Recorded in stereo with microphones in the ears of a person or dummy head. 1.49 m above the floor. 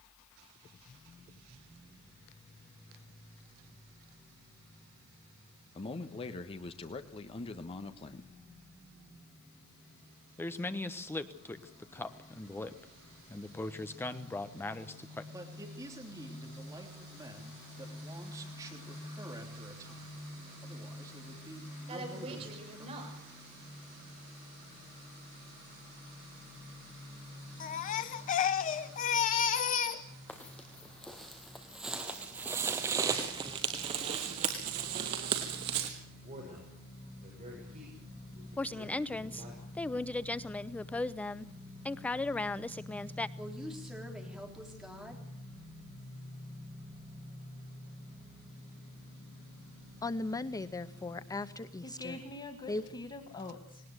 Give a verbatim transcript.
A moment later, he was directly under the monoplane. There's many a slip twixt the cup and the lip, and the poacher's gun brought matters to quite. But it is a need in the life of man that wants should recur after a time. Otherwise, there would be. That a wager you would not. Forcing an entrance, they wounded a gentleman who opposed them and crowded around the sick man's bed. Will you serve a helpless God? On the Monday, therefore, after Easter, he gave me a good they... feed of oats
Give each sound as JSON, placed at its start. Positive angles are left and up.
{"t": 5.8, "sound": "a man speaking", "side_deg": 30, "distance_m": 1.2}
{"t": 10.4, "sound": "a man speaking", "side_deg": 15, "distance_m": 1.2}
{"t": 15.3, "sound": "a man speaking", "side_deg": -15, "distance_m": 3.5}
{"t": 21.9, "sound": "a woman speaking", "side_deg": -30, "distance_m": 6.5}
{"t": 27.6, "sound": "a baby crying", "side_deg": 35, "distance_m": 0.7}
{"t": 30.3, "sound": "footsteps", "side_deg": 10, "distance_m": 2.5}
{"t": 36.1, "sound": "a man speaking", "side_deg": -35, "distance_m": 6.5}
{"t": 38.6, "sound": "a woman speaking", "side_deg": 10, "distance_m": 0.6}
{"t": 43.4, "sound": "a woman speaking", "side_deg": -5, "distance_m": 4.0}
{"t": 50.0, "sound": "a woman speaking", "side_deg": 20, "distance_m": 0.9}
{"t": 51.8, "sound": "a woman speaking", "side_deg": 30, "distance_m": 1.8}